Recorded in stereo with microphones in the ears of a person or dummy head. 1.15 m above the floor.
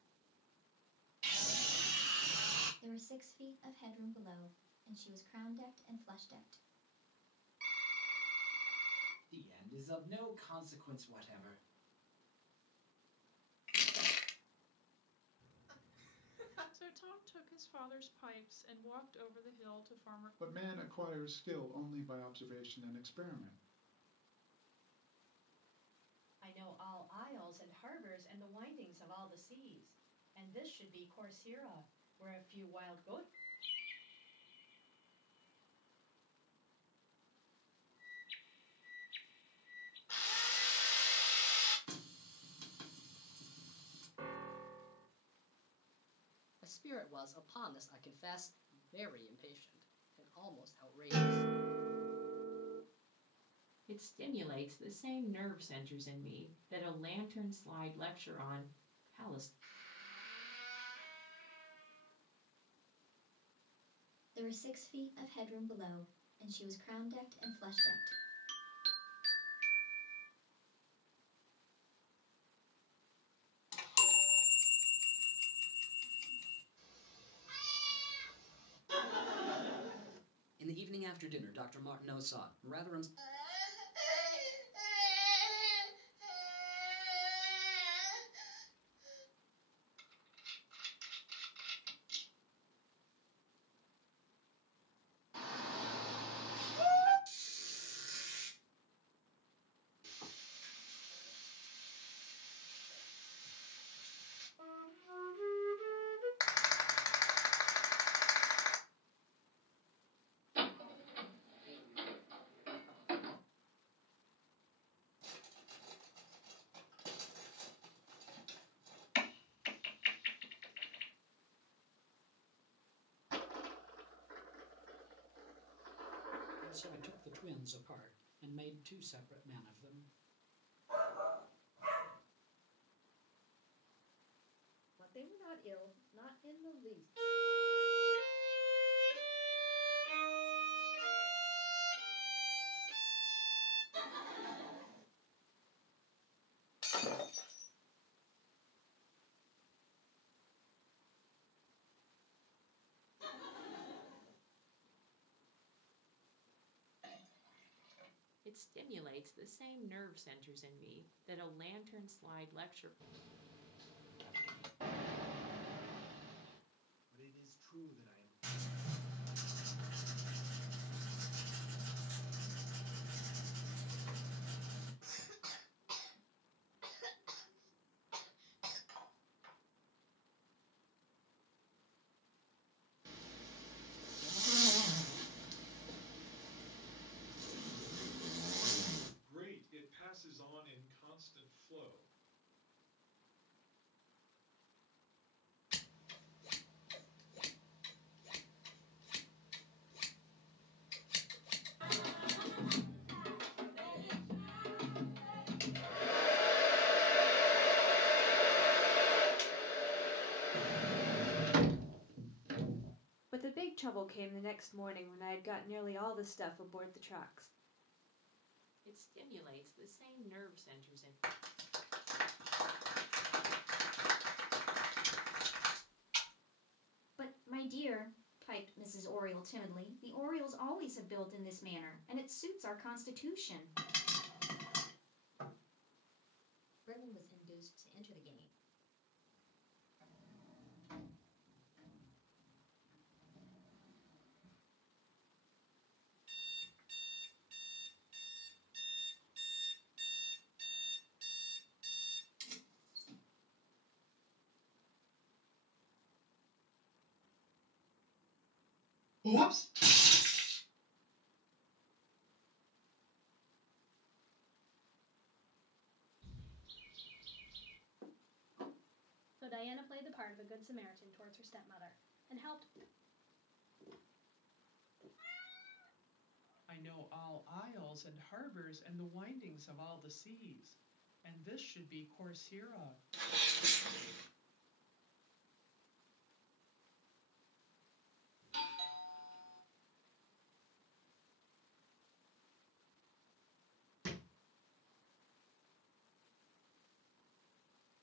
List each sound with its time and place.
1.2 s a scream: 45° right (ahead or behind), 1.8 m; by 2.7 s 75° right (ahead or behind), 1.9 m
2.8 s a woman speaking: 70° right (ahead or behind), 1.6 m
7.6 s typing on a keyboard: 45° right (ahead or behind), 2.5 m
9.3 s a man speaking: 45° right (ahead or behind), 2 m
13.7 s crushing: 50° left (ahead or behind), 0.6 m
15.4 s laughter: 65° right (ahead or behind), 2 m
16.7 s a woman speaking: 70° left (ahead or behind), 0.5 m
20.4 s a man speaking: 25° right (ahead or behind), 0.9 m
26.4 s a woman speaking: 45° right (ahead or behind), 1.6 m
33.3 s a bird: 55° left (ahead or behind), 0.6 m
40.1 s a drill: 10° left (ahead or behind), 1.0 m
41.9 s a running tap: 85° right, 1.4 m
44.2 s a piano: 25° right (ahead or behind), 0.6 m
46.6 s a man speaking: 20° left (ahead or behind), 0.6 m
51.1 s a guitar: 60° right (ahead or behind), 1.3 m
53.9 s a woman speaking: 35° right (ahead or behind), 1.6 m
59.6 s a squeak: 45° right (ahead or behind), 2.5 m
64.3 s a woman speaking: 60° right (ahead or behind), 1.8 m
67.4 s a chime: 40° right (ahead or behind), 0.9 m
73.7 s a chime: 70° left (ahead or behind), 0.9 m
76.8 s a cat meowing: 75° right (ahead or behind), 1.6 m
78.9 s laughter: 65° right (ahead or behind), 1.3 m
80.6 s a man speaking: 70° right (ahead or behind), 0.9 m
83.2 s a baby crying: 70° right (ahead or behind), 2 m
90.0 s breathing: 65° right (ahead or behind), 1.9 m
95.3 s a shout: 70° right (ahead or behind), 1.7 m
97.3 s a squeak: 65° right (ahead or behind), 1.3 m
100.0 s frying: 65° right (ahead or behind), 1.6 m
104.6 s a flute: 35° right (ahead or behind), 0.7 m
106.4 s a rattle: 20° left (ahead or behind), 0.6 m
110.5 s a door slam: 45° right (ahead or behind), 1.4 m
115.2 s a drawer: 60° right (ahead or behind), 2.5 m
119.2 s a crack: 45° left (ahead or behind), 1.2 m
123.3 s a dropped coin: 60° right (ahead or behind), 2.5 m
126.6 s a man speaking: 35° right (ahead or behind), 0.8 m
130.9 s a shout: 65° right (ahead or behind), 2 m
135.0 s a woman speaking: 25° left (ahead or behind), 0.7 m
137.2 s a violin: 50° right (ahead or behind), 2.5 m
143.9 s laughter: 55° right (ahead or behind), 1.2 m
146.8 s breaking glass: 20° left (ahead or behind), 0.7 m
153.2 s laughter: 45° left (ahead or behind), 0.5 m
157.0 s a clink: 40° right (ahead or behind), 1.7 m
158.4 s a woman speaking: 50° right (ahead or behind), 0.5 m
163.0 s a microwave: 25° right (ahead or behind), 0.6 m
164.8 s an explosion: 35° right (ahead or behind), 1.7 m
167.1 s a man speaking: 80° right, 1.2 m
168.4 s writing: 75° right (ahead or behind), 1.6 m
175.0 s a cough: 75° right (ahead or behind), 0.9 m
178.9 s cutlery clinking: 80° right, 1.4 m
183.1 s a zipper: 20° right (ahead or behind), 0.7 m
189.2 s a man speaking: 60° right (ahead or behind), 1.9 m
195.7 s scissors: 35° left (ahead or behind), 0.9 m
201.8 s singing: 55° right (ahead or behind), 1.8 m
205.6 s a hair dryer: 15° left (ahead or behind), 1.0 m
210.5 s a sliding door: 45° right (ahead or behind), 0.6 m
213.3 s a woman speaking: 15° left (ahead or behind), 0.5 m
218.8 s a woman speaking: 70° right (ahead or behind), 1.1 m
221.2 s a clap: 90° right, 1.8 m
224.8 s a splash: 60° right (ahead or behind), 2.5 m
227.2 s a woman speaking: 45° left (ahead or behind), 0.7 m
233.8 s a pop: 5° left (ahead or behind), 1.2 m
235.4 s knocking: 80° right, 1.5 m
236.9 s a woman speaking: 50° left (ahead or behind), 1.1 m
240.0 s a sliding door: 70° right (ahead or behind), 1.8 m
246.3 s an alarm clock: 45° right (ahead or behind), 1.7 m
252.4 s keys jangling: 45° right (ahead or behind), 1.6 m
259.2 s breaking glass: 55° right (ahead or behind), 2.5 m
266.2 s a bird: 55° right (ahead or behind), 1.0 m
268.0 s dishes clattering: 80° right, 1.0 m
269.4 s a woman speaking: 20° right (ahead or behind), 0.9 m
272.8 s tapping: 45° right (ahead or behind), 1.8 m
275.2 s a cat meowing: 20° left (ahead or behind), 1.4 m
276.7 s a woman speaking: 60° left (ahead or behind), 0.9 m
283.1 s a sneeze: 50° right (ahead or behind), 0.9 m
288.4 s a doorbell: 35° right (ahead or behind), 0.9 m
294.1 s a thud: 70° right (ahead or behind), 1.6 m